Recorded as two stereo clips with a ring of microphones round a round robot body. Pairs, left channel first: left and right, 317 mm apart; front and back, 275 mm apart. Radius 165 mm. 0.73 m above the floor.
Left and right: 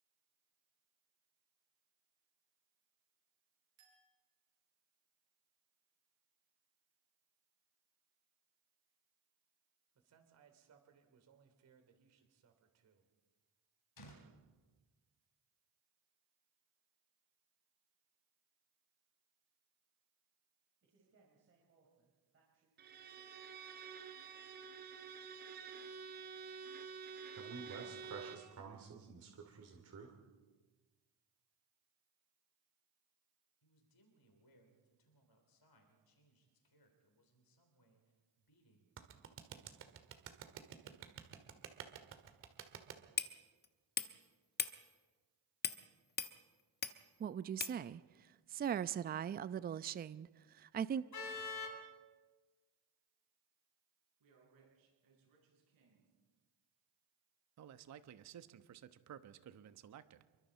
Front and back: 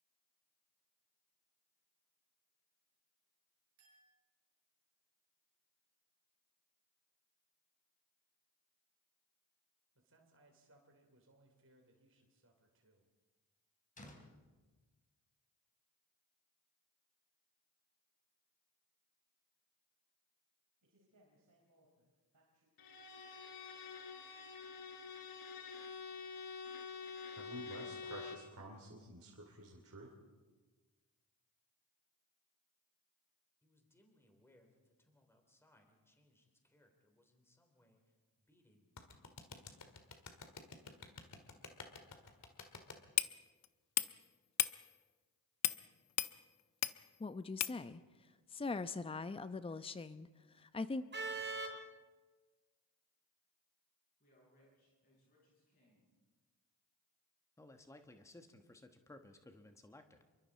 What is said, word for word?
But since I had suffered, it was only fair that he should suffer too. It is again the same author, Patrick. Have we guessed precious promises in the scriptures of truth? He was dimly aware that the tumult outside had changed its character, was in some way beating. What would you say? Sir, said I, a little ashamed, I think... We are rich, as rich as kings. No less likely assistant for such a purpose could have been selected.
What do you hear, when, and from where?
3.8 s a clink: 135° right, 6.5 m
9.9 s a man speaking: 130° right, 3 m
14.0 s a door slam: 65° left, 4.5 m
20.8 s a man speaking: 145° right, 4.5 m
22.8 s a violin: 30° right, 1.8 m
27.4 s a man speaking: 135° right, 2.5 m
33.6 s a man speaking: 80° left, 3.5 m
39.0 s a clap: 40° right, 1.8 m
43.2 s hammering: 30° left, 0.7 m
47.2 s a woman speaking: 55° right, 0.5 m
51.1 s a car horn: 130° left, 3.5 m
54.2 s a woman speaking: 65° right, 9.5 m
57.6 s a man speaking: 80° right, 1.1 m